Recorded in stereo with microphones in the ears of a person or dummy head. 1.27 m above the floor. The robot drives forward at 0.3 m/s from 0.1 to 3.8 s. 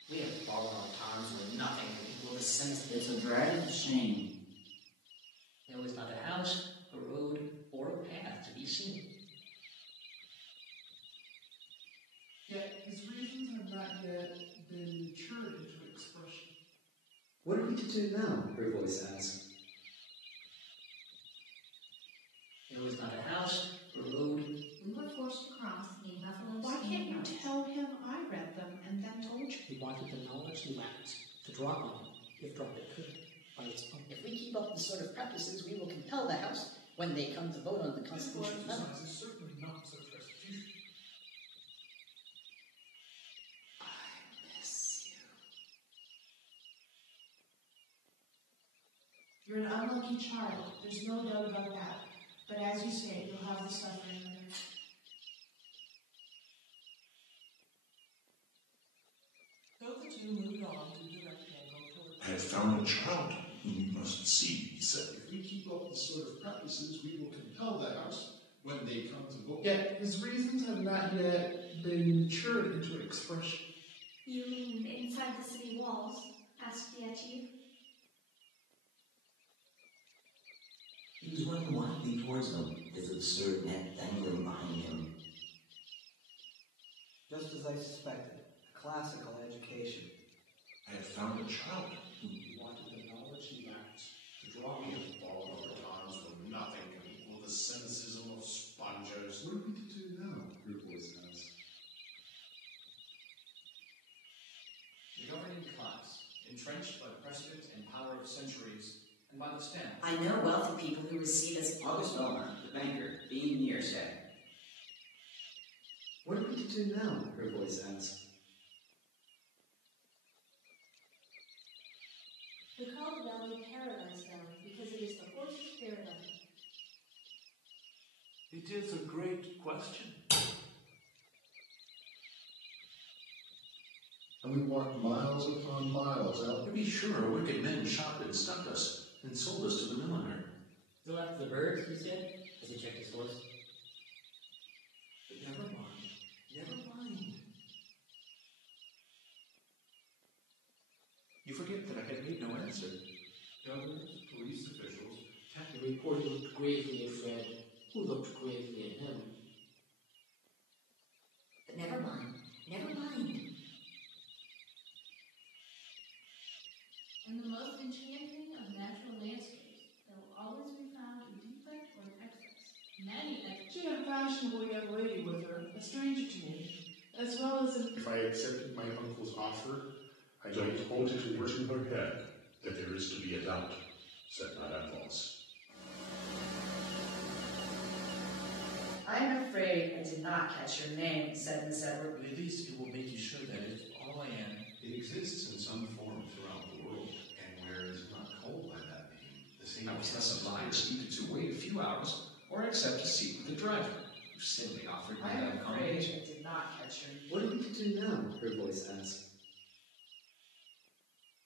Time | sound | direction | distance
0.1 | a man speaking | 60° left (ahead or behind) | 1.1 m
2.9 | a man speaking | 80° left | 0.9 m
5.7 | a man speaking | 5° right (ahead or behind) | 0.7 m
12.5 | a woman speaking | 65° left (ahead or behind) | 1.5 m
17.4 | a man speaking | 15° left (ahead or behind) | 0.6 m
22.7 | a man speaking | 60° left (ahead or behind) | 1.0 m
24.8 | a woman speaking | 65° left (ahead or behind) | 1.0 m
26.6 | a woman speaking | 50° left (ahead or behind) | 0.7 m
29.7 | a man speaking | 60° right (ahead or behind) | 0.7 m
34.1 | a man speaking | 5° left (ahead or behind) | 0.5 m
38.1 | a man speaking | 10° left (ahead or behind) | 1.7 m
43.8 | whispering | 55° left (ahead or behind) | 1.3 m
49.5 | a woman speaking | 80° left | 1.5 m
54.5 | a camera shutter | 10° right (ahead or behind) | 1.1 m
59.8 | a woman speaking | 45° right (ahead or behind) | 0.8 m
62.2 | a man speaking | 80° left | 0.7 m
65.1 | a man speaking | 70° left (ahead or behind) | 1.2 m
69.6 | a woman speaking | 15° left (ahead or behind) | 0.7 m
74.3 | a woman speaking | 45° left (ahead or behind) | 1.3 m
81.2 | a man speaking | 20° right (ahead or behind) | 1.9 m
87.3 | a man speaking | 25° left (ahead or behind) | 0.6 m
90.9 | a man speaking | 40° right (ahead or behind) | 1.2 m
92.4 | a man speaking | 65° left (ahead or behind) | 1.1 m
94.8 | a man speaking | 40° left (ahead or behind) | 0.9 m
99.4 | a man speaking | 80° left | 1.7 m
105.2 | a man speaking | 50° left (ahead or behind) | 1.5 m
110.0 | a woman speaking | 60° left (ahead or behind) | 0.7 m
111.8 | a man speaking | 35° left (ahead or behind) | 0.6 m
116.2 | a man speaking | 5° left (ahead or behind) | 1.4 m
122.8 | a woman speaking | 30° right (ahead or behind) | 1.3 m
128.5 | a man speaking | 5° right (ahead or behind) | 0.6 m
130.3 | a camera shutter | 45° left (ahead or behind) | 0.9 m
134.4 | a man speaking | 25° right (ahead or behind) | 0.9 m
136.7 | a man speaking | 10° left (ahead or behind) | 0.5 m
141.1 | a man speaking | 35° right (ahead or behind) | 1.6 m
145.3 | a woman speaking | 30° right (ahead or behind) | 1.8 m
151.4 | a man speaking | 65° right (ahead or behind) | 0.7 m
153.6 | a man speaking | 80° left | 0.9 m
155.7 | a woman speaking | 35° left (ahead or behind) | 1.1 m
161.7 | a woman speaking | centre (ahead or behind) | 0.8 m
167.2 | a woman speaking | 65° left (ahead or behind) | 1.4 m
173.7 | a woman speaking | 5° right (ahead or behind) | 0.6 m
178.0 | a man speaking | 20° left (ahead or behind) | 0.6 m
180.5 | a man speaking | 35° left (ahead or behind) | 1.3 m
185.7 | a rattle | 20° left (ahead or behind) | 0.7 m
189.1 | a woman speaking | centre (ahead or behind) | 1.5 m
192.2 | a man speaking | 40° right (ahead or behind) | 0.7 m
194.8 | a man speaking | 5° right (ahead or behind) | 1.7 m
199.9 | a man speaking | 80° left | 0.8 m
205.2 | a woman speaking | 10° left (ahead or behind) | 1.5 m
207.3 | a man speaking | 30° left (ahead or behind) | 1.4 m